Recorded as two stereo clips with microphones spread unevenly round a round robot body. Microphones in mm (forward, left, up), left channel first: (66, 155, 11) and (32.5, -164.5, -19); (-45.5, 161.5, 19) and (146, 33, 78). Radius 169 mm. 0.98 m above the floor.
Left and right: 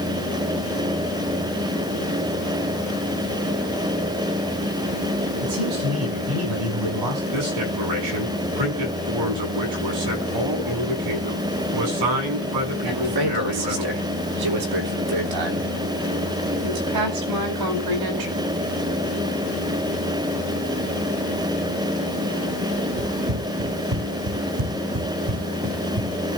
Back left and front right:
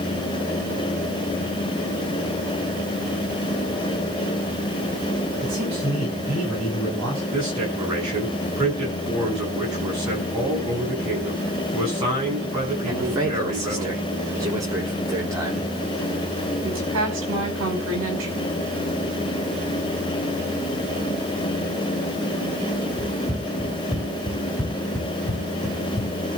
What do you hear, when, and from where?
5.4 s a man speaking: 100° right, 7 m; by 7.2 s 95° right, 5.5 m
7.3 s a man speaking: 110° right, 10 m
12.8 s a man speaking: 115° right, 3 m
16.6 s a woman speaking: 85° right, 4.5 m
23.0 s running footsteps: 105° right, 1.9 m; by 26.1 s 130° right, 3 m